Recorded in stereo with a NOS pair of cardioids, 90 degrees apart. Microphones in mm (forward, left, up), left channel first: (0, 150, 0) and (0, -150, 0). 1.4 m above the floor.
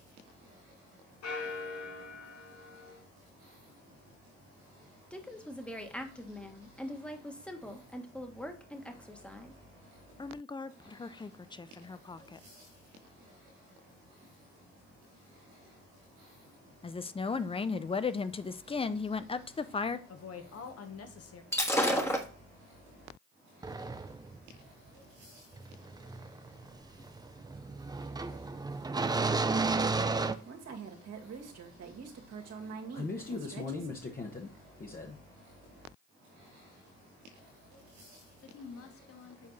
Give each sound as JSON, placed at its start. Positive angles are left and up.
{"t": 1.2, "sound": "a bell", "azimuth_deg": 65, "distance_m": 5.0}
{"t": 5.1, "sound": "a woman speaking", "azimuth_deg": 5, "distance_m": 1.5}
{"t": 10.2, "sound": "a woman speaking", "azimuth_deg": 15, "distance_m": 0.5}
{"t": 16.8, "sound": "a woman speaking", "azimuth_deg": 20, "distance_m": 0.5}
{"t": 20.1, "sound": "a woman speaking", "azimuth_deg": 60, "distance_m": 1.6}
{"t": 21.5, "sound": "breaking glass", "azimuth_deg": 10, "distance_m": 1.5}
{"t": 23.6, "sound": "a sliding door", "azimuth_deg": -15, "distance_m": 0.5}
{"t": 30.4, "sound": "a woman speaking", "azimuth_deg": -60, "distance_m": 2.0}
{"t": 32.9, "sound": "a man speaking", "azimuth_deg": 30, "distance_m": 1.3}
{"t": 38.4, "sound": "a woman speaking", "azimuth_deg": 50, "distance_m": 1.4}